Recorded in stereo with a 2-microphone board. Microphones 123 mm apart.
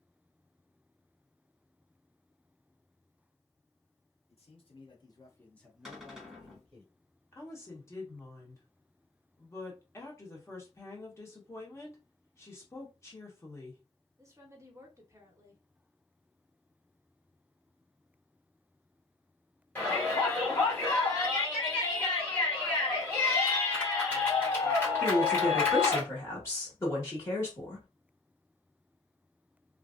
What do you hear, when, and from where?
4.3 s a man speaking: 55° left (ahead or behind), 1.3 m; by 6.8 s 45° right (ahead or behind), 1.1 m
5.8 s a cupboard door: centre (ahead or behind), 1.7 m
7.3 s a woman speaking: 25° left (ahead or behind), 1.0 m
14.2 s a woman speaking: 25° right (ahead or behind), 0.8 m
19.8 s a shout: 15° left (ahead or behind), 1.8 m
25.0 s a woman speaking: 25° left (ahead or behind), 1.4 m